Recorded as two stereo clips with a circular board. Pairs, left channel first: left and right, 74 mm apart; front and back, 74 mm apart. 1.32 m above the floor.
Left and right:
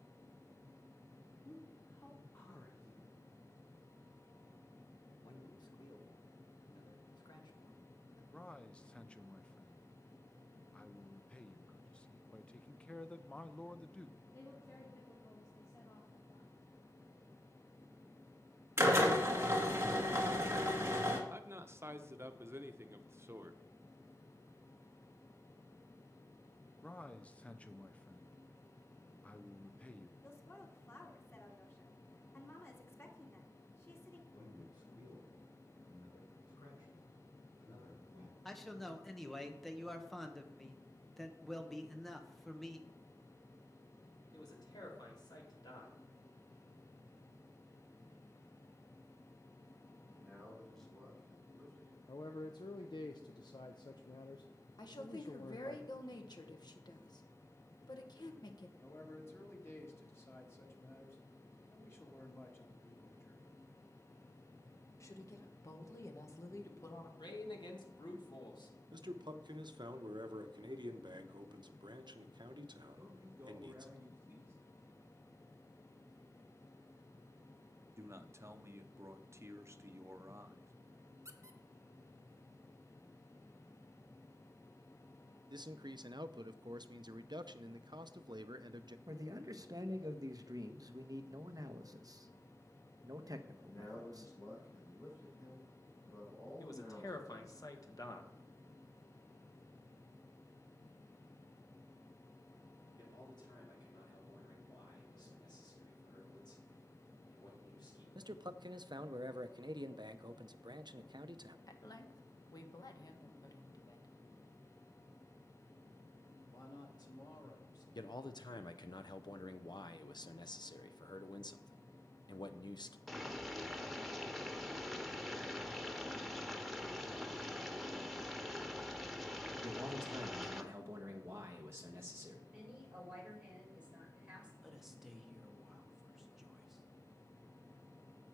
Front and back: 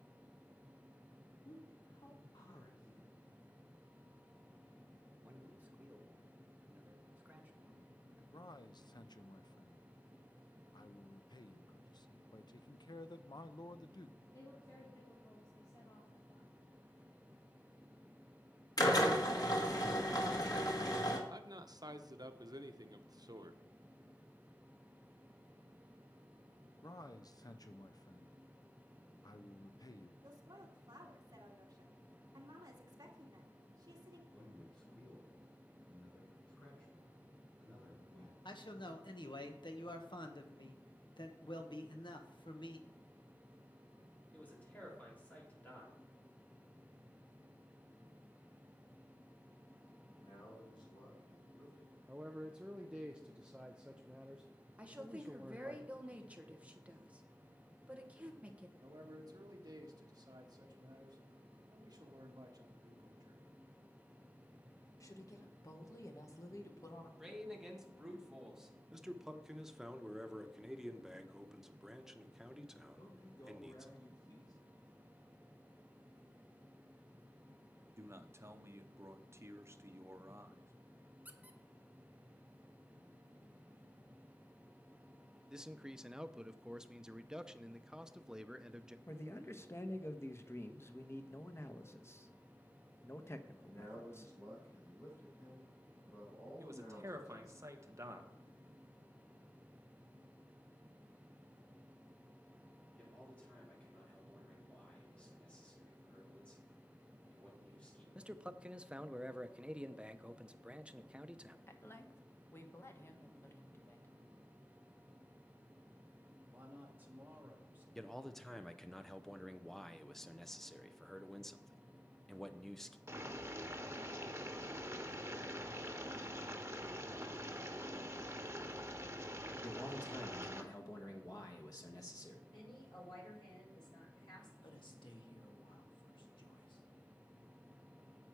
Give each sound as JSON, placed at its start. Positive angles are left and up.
{"t": 1.4, "sound": "a man speaking", "azimuth_deg": 30, "distance_m": 1.2}
{"t": 5.2, "sound": "a man speaking", "azimuth_deg": 110, "distance_m": 1.6}
{"t": 8.3, "sound": "a man speaking", "azimuth_deg": 15, "distance_m": 0.5}
{"t": 14.3, "sound": "a woman speaking", "azimuth_deg": 40, "distance_m": 1.7}
{"t": 18.8, "sound": "a drill", "azimuth_deg": -35, "distance_m": 1.8}
{"t": 21.3, "sound": "a man speaking", "azimuth_deg": -145, "distance_m": 0.8}
{"t": 26.8, "sound": "a man speaking", "azimuth_deg": 20, "distance_m": 0.6}
{"t": 30.2, "sound": "a woman speaking", "azimuth_deg": 145, "distance_m": 2.0}
{"t": 34.3, "sound": "a man speaking", "azimuth_deg": 85, "distance_m": 6.5}
{"t": 38.5, "sound": "a man speaking", "azimuth_deg": 0, "distance_m": 1.2}
{"t": 44.3, "sound": "a man speaking", "azimuth_deg": 70, "distance_m": 3.5}
{"t": 50.1, "sound": "a man speaking", "azimuth_deg": 5, "distance_m": 6.5}
{"t": 52.1, "sound": "a man speaking", "azimuth_deg": 105, "distance_m": 0.7}
{"t": 54.8, "sound": "a woman speaking", "azimuth_deg": 105, "distance_m": 1.4}
{"t": 58.8, "sound": "a man speaking", "azimuth_deg": 145, "distance_m": 1.9}
{"t": 65.0, "sound": "a woman speaking", "azimuth_deg": 45, "distance_m": 1.5}
{"t": 67.2, "sound": "a man speaking", "azimuth_deg": 95, "distance_m": 1.9}
{"t": 68.9, "sound": "a man speaking", "azimuth_deg": -95, "distance_m": 0.9}
{"t": 73.0, "sound": "a man speaking", "azimuth_deg": -35, "distance_m": 1.9}
{"t": 78.0, "sound": "a man speaking", "azimuth_deg": -130, "distance_m": 0.8}
{"t": 81.2, "sound": "a squeak", "azimuth_deg": -120, "distance_m": 1.0}
{"t": 85.5, "sound": "a man speaking", "azimuth_deg": -100, "distance_m": 0.6}
{"t": 89.1, "sound": "a man speaking", "azimuth_deg": -55, "distance_m": 0.9}
{"t": 93.6, "sound": "a man speaking", "azimuth_deg": 45, "distance_m": 5.5}
{"t": 96.6, "sound": "a man speaking", "azimuth_deg": 130, "distance_m": 1.3}
{"t": 103.0, "sound": "a man speaking", "azimuth_deg": 75, "distance_m": 7.0}
{"t": 108.2, "sound": "a man speaking", "azimuth_deg": -105, "distance_m": 0.6}
{"t": 111.7, "sound": "a woman speaking", "azimuth_deg": 55, "distance_m": 1.2}
{"t": 116.5, "sound": "a man speaking", "azimuth_deg": 115, "distance_m": 2.0}
{"t": 118.0, "sound": "a man speaking", "azimuth_deg": 85, "distance_m": 0.8}
{"t": 123.1, "sound": "boiling", "azimuth_deg": 180, "distance_m": 1.1}
{"t": 129.6, "sound": "a man speaking", "azimuth_deg": -35, "distance_m": 1.5}
{"t": 132.5, "sound": "a woman speaking", "azimuth_deg": -15, "distance_m": 5.5}
{"t": 134.6, "sound": "a man speaking", "azimuth_deg": -5, "distance_m": 1.8}